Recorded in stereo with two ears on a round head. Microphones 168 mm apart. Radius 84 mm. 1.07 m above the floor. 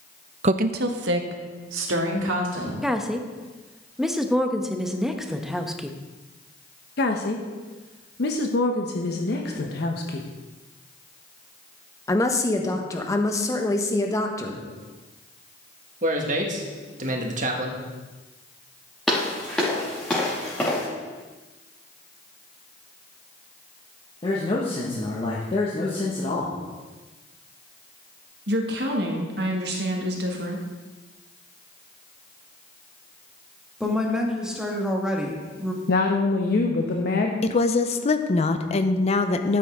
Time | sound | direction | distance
0.4 | a woman speaking | 35° right (ahead or behind) | 0.7 m
2.8 | a woman speaking | centre (ahead or behind) | 0.9 m
7.0 | a woman speaking | 65° left (ahead or behind) | 1.1 m
12.1 | a woman speaking | 20° left (ahead or behind) | 1.2 m
16.0 | a man speaking | 45° right (ahead or behind) | 1.8 m
19.1 | footsteps | centre (ahead or behind) | 4.5 m
24.2 | a man speaking | 30° left (ahead or behind) | 1.6 m
28.5 | a woman speaking | 65° right (ahead or behind) | 1.8 m
33.8 | a woman speaking | 5° right (ahead or behind) | 1.6 m
35.9 | a woman speaking | 60° left (ahead or behind) | 1.1 m
37.4 | a woman speaking | 35° left (ahead or behind) | 0.7 m